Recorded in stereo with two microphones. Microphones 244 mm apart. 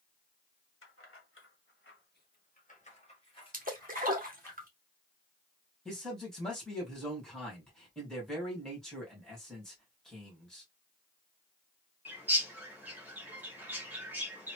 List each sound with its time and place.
0.8 s keys jangling: 55° left (ahead or behind), 1.3 m; by 4.5 s 10° left (ahead or behind), 2.5 m
3.5 s a splash: 35° right (ahead or behind), 1.3 m
5.8 s a man speaking: centre (ahead or behind), 2.5 m
12.1 s a bird: 5° right (ahead or behind), 1.7 m